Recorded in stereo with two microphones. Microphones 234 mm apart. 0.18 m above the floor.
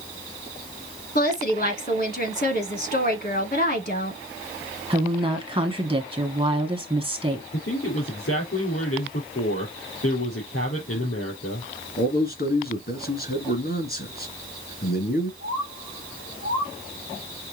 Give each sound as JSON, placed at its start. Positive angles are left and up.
{"t": 1.1, "sound": "a woman speaking", "side_deg": 40, "distance_m": 1.4}
{"t": 4.9, "sound": "a woman speaking", "side_deg": -25, "distance_m": 1.2}
{"t": 7.5, "sound": "a man speaking", "side_deg": 65, "distance_m": 3.5}
{"t": 12.0, "sound": "a man speaking", "side_deg": 45, "distance_m": 2.0}
{"t": 15.4, "sound": "a bird", "side_deg": 60, "distance_m": 2.0}